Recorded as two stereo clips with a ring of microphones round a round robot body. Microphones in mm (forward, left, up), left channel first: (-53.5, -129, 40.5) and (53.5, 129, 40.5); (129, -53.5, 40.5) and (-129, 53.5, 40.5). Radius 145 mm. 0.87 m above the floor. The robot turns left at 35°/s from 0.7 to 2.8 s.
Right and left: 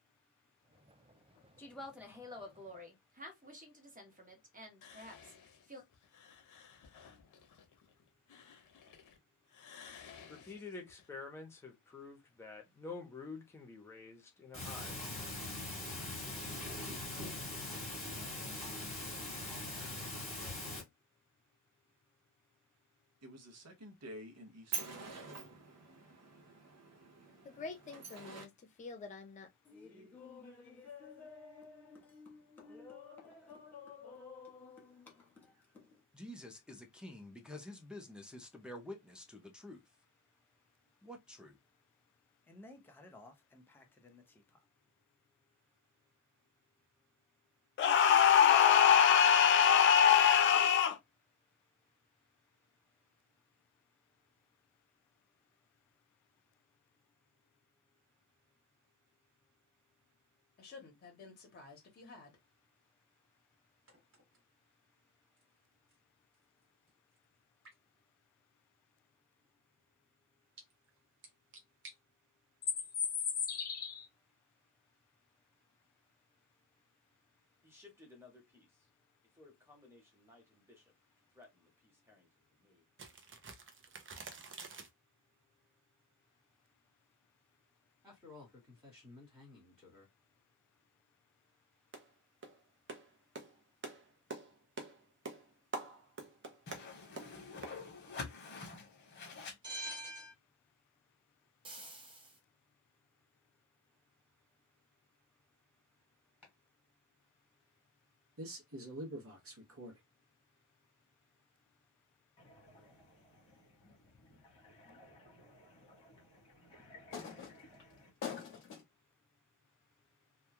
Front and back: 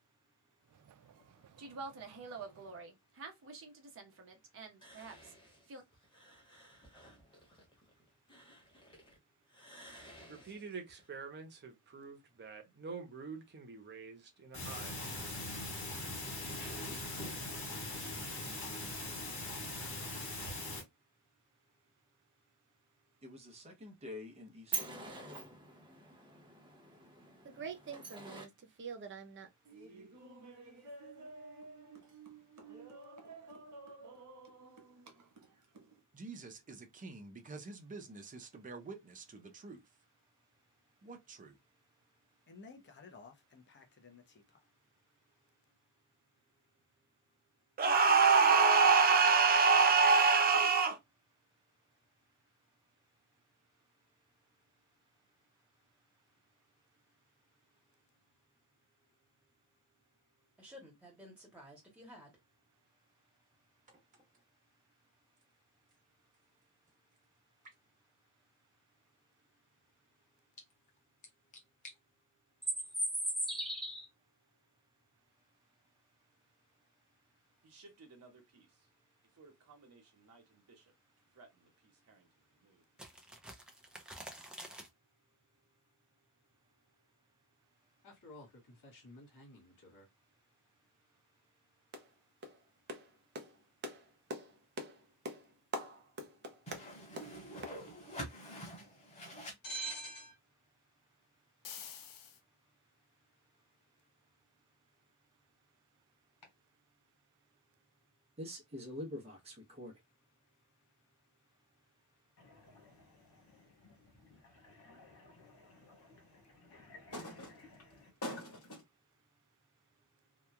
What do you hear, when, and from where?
1.6 s a woman speaking: 165° left, 0.9 m; by 5.8 s 125° left, 0.9 m
4.8 s whispering: 95° right, 0.9 m
10.3 s a man speaking: 170° left, 0.8 m
14.5 s ticking: 20° right, 1.8 m
23.2 s a man speaking: 90° left, 0.8 m
24.7 s a sliding door: 85° left, 0.6 m
27.4 s a woman speaking: 170° right, 0.7 m
29.6 s laughter: 165° left, 1.1 m
36.1 s a man speaking: 150° left, 0.6 m
42.5 s a man speaking: 35° right, 0.7 m
47.8 s a scream: 150° right, 0.6 m
60.6 s a woman speaking: 120° right, 1.0 m
63.9 s a crack: 100° left, 1.2 m
70.6 s a splash: 35° left, 0.6 m
72.6 s a bird: 110° right, 0.8 m
77.6 s a man speaking: 150° left, 1.1 m
83.0 s a crack: 70° left, 0.5 m
88.0 s a man speaking: 20° right, 1.7 m
91.9 s a clap: 110° left, 0.7 m
96.7 s a whoosh: 80° right, 0.8 m
99.6 s a bell: 10° right, 1.3 m
101.7 s frying: 5° right, 0.6 m
106.4 s chopping: 15° right, 1.7 m
108.4 s a man speaking: 95° left, 0.9 m
112.4 s breathing: 45° right, 1.0 m
117.1 s a thud: 65° right, 1.2 m